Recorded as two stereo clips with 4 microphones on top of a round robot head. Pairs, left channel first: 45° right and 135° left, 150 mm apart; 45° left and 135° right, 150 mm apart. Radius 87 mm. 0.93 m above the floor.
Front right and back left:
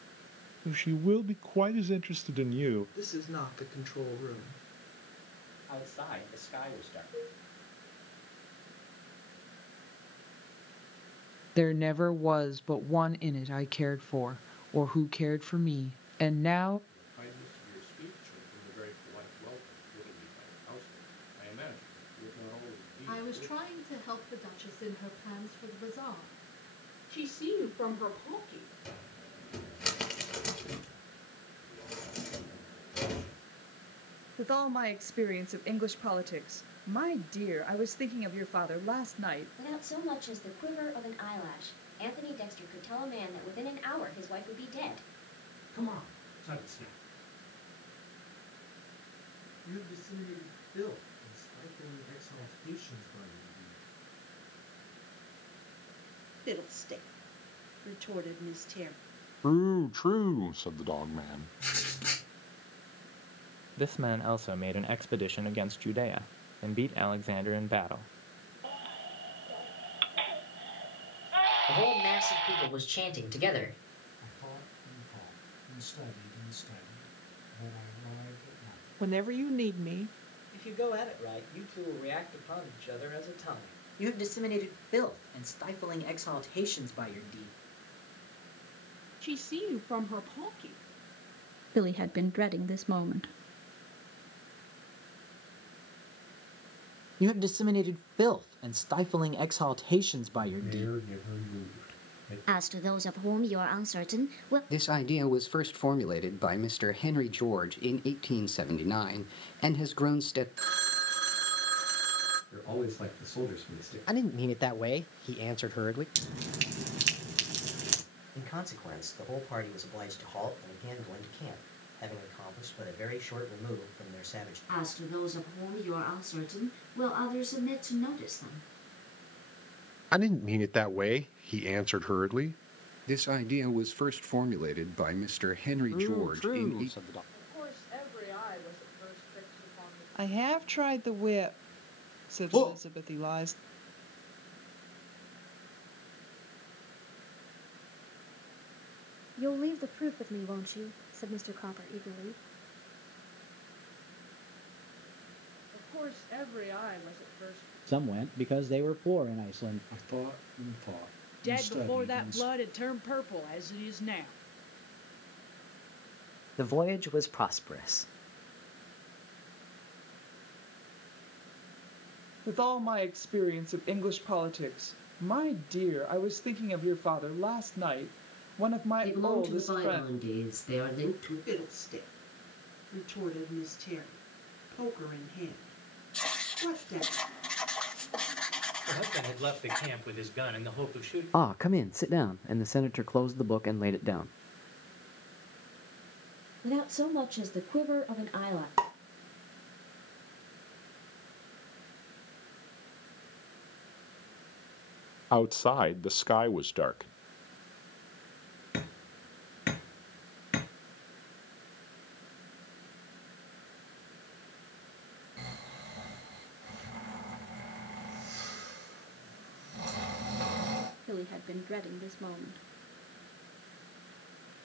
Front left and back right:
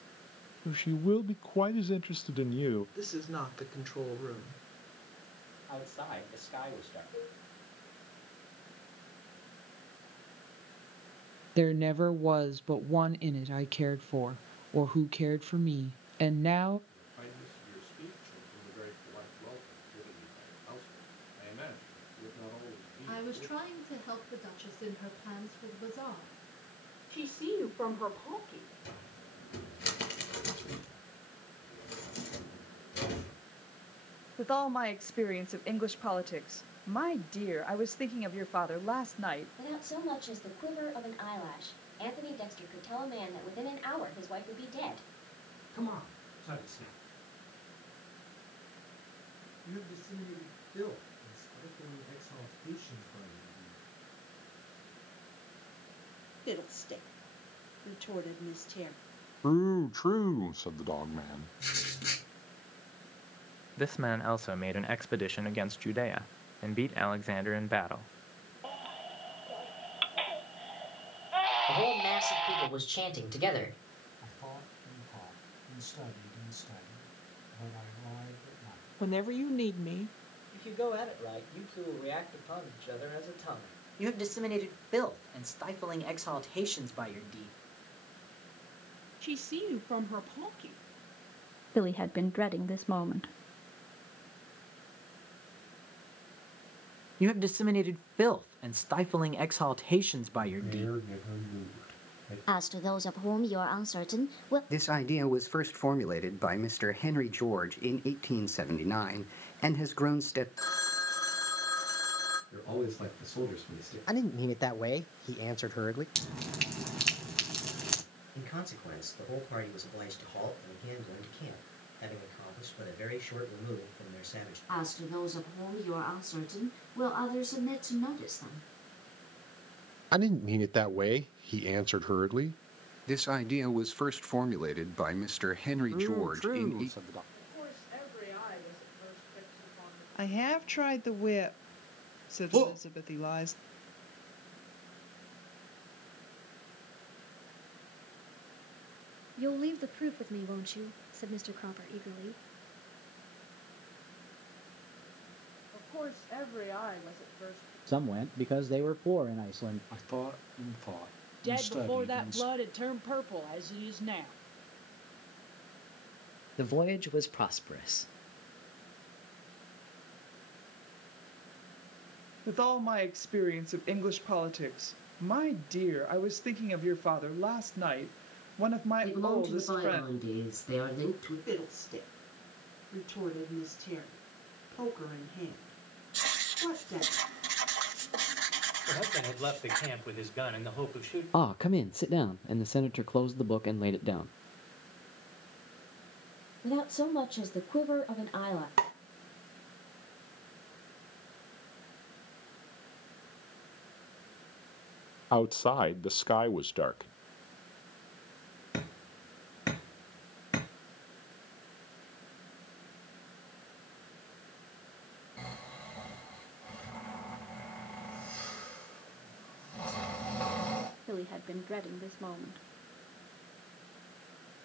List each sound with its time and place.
0.7 s a man speaking: 100° left, 0.6 m
3.0 s a woman speaking: 40° right, 3.5 m
5.7 s a man speaking: 5° right, 7 m
7.1 s a cowbell: 30° left, 5.5 m
11.6 s a woman speaking: 130° right, 0.7 m
16.9 s a man speaking: 5° right, 9 m
23.1 s a woman speaking: 5° left, 8.5 m
27.1 s a woman speaking: 35° right, 3 m
28.9 s a cupboard door: 40° left, 5.5 m
34.4 s a woman speaking: 130° left, 1.2 m
39.6 s a woman speaking: 15° right, 5.5 m
45.7 s a man speaking: 10° right, 7.5 m
49.6 s a man speaking: 20° right, 8 m
56.5 s a woman speaking: 100° left, 2.5 m
59.4 s a man speaking: 5° right, 0.6 m
61.6 s writing: 30° left, 5.5 m
63.8 s a man speaking: 135° left, 0.6 m
68.6 s a baby crying: 140° left, 1.1 m
71.7 s a man speaking: 15° right, 6 m
74.2 s a man speaking: 20° right, 6 m
79.0 s a woman speaking: 95° left, 0.7 m
80.5 s a man speaking: 5° right, 4.5 m
84.0 s a man speaking: 45° right, 2.5 m
89.2 s a woman speaking: 175° right, 2 m
91.8 s a woman speaking: 125° left, 0.9 m
97.2 s a man speaking: 155° left, 0.9 m
100.4 s a man speaking: 20° right, 6 m
102.5 s a woman speaking: 110° left, 1.0 m
104.7 s a man speaking: 15° right, 0.9 m
110.6 s a phone ringing: 120° left, 1.0 m
112.5 s a man speaking: 5° left, 8 m
114.1 s a man speaking: 5° right, 0.5 m
116.2 s dripping: 135° left, 3.5 m
118.3 s a man speaking: 25° left, 5.5 m
124.7 s a woman speaking: 20° right, 9.5 m
130.1 s a man speaking: 150° right, 0.6 m
133.1 s a man speaking: 140° left, 0.7 m
135.9 s a man speaking: 75° right, 0.7 m
137.3 s a woman speaking: 15° left, 5.5 m
140.2 s a woman speaking: 85° left, 0.6 m
142.5 s a shout: 110° right, 1.2 m
149.4 s a woman speaking: 155° right, 1.4 m
155.7 s a woman speaking: 120° left, 1.9 m
157.9 s a man speaking: 170° left, 0.5 m
159.9 s a man speaking: 135° left, 2 m
161.4 s a woman speaking: 75° right, 1.2 m
166.6 s a man speaking: 25° left, 0.9 m
172.5 s a woman speaking: 175° right, 1.5 m
179.0 s a woman speaking: 20° right, 9 m
181.5 s a woman speaking: 25° right, 7 m
186.1 s writing: 130° right, 0.7 m
188.9 s a man speaking: 125° left, 5 m
191.3 s a man speaking: 20° left, 0.6 m
196.6 s a woman speaking: 105° left, 2 m
198.8 s a pop: 160° right, 2.5 m
205.3 s a man speaking: straight ahead, 0.5 m
208.7 s hammering: 20° right, 4.5 m
215.4 s snoring: 130° left, 2.5 m
221.1 s a woman speaking: 150° left, 1.8 m